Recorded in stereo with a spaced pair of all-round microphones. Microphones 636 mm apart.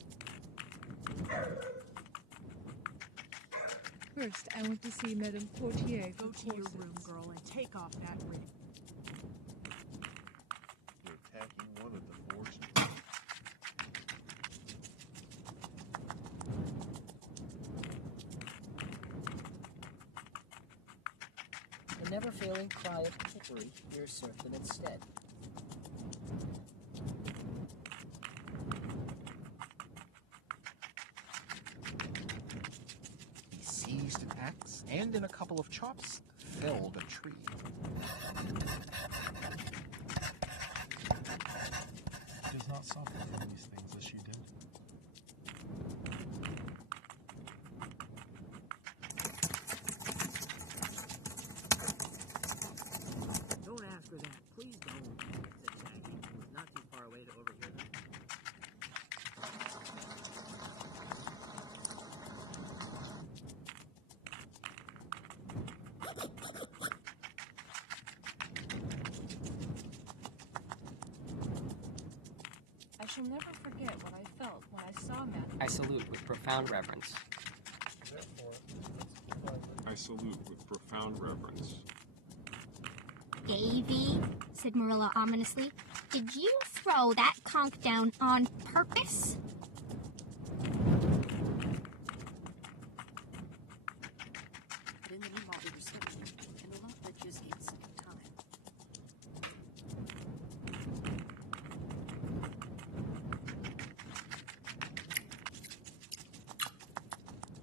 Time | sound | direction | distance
1.3 | a dog barking | 60° left (ahead or behind) | ?
4.2 | a woman speaking | 15° right (ahead or behind) | ?
6.2 | a woman speaking | 30° right (ahead or behind) | ?
11.0 | a man speaking | 65° right (ahead or behind) | ?
12.8 | a door slam | 30° right (ahead or behind) | ?
22.0 | a man speaking | 55° left (ahead or behind) | ?
33.5 | a man speaking | 45° right (ahead or behind) | ?
38.0 | writing | 80° right | ?
42.5 | a man speaking | 60° right (ahead or behind) | ?
49.1 | typing on a keyboard | 5° left (ahead or behind) | ?
53.6 | a man speaking | 5° right (ahead or behind) | ?
59.4 | frying | 5° right (ahead or behind) | ?
66.0 | a zipper | 5° left (ahead or behind) | ?
73.0 | a woman speaking | 50° right (ahead or behind) | ?
75.6 | a man speaking | 35° right (ahead or behind) | ?
78.0 | a man speaking | 50° right (ahead or behind) | ?
79.9 | a man speaking | 30° right (ahead or behind) | ?
83.5 | a woman speaking | 30° right (ahead or behind) | ?
95.0 | a woman speaking | 30° left (ahead or behind) | ?
99.4 | a clap | 25° right (ahead or behind) | ?
105.1 | dripping | 30° right (ahead or behind) | ?